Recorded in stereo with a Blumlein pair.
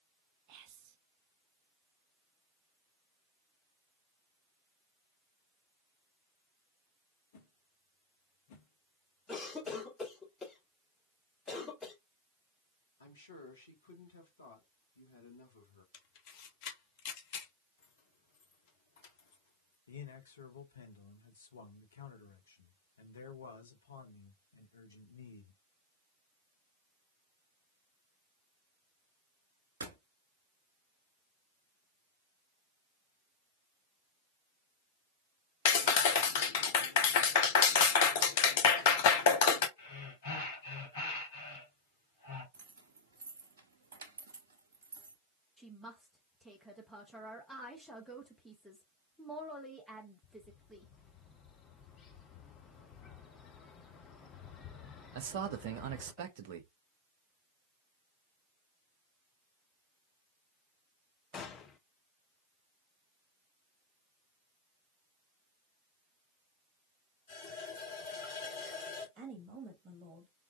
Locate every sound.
0.5 s whispering: 40° right, 0.7 m
7.3 s a whoosh: 55° left, 1.1 m
9.3 s a cough: 15° left, 2.0 m
13.0 s a man speaking: 70° left, 1.5 m
15.9 s a camera shutter: 50° left, 0.9 m
17.8 s keys jangling: 55° left, 1.5 m
19.9 s a man speaking: 70° left, 0.9 m
29.8 s a door slam: 65° right, 1.0 m
35.6 s a clap: 55° left, 0.8 m
39.8 s breathing: 70° left, 1.8 m
42.5 s keys jangling: 65° right, 0.9 m
45.6 s a woman speaking: straight ahead, 0.9 m
50.2 s a bird: 25° left, 0.8 m
55.1 s a man speaking: 50° right, 0.7 m
61.3 s a gunshot: 25° left, 0.6 m
67.3 s a running tap: 50° left, 2.5 m
69.2 s a woman speaking: 30° right, 1.3 m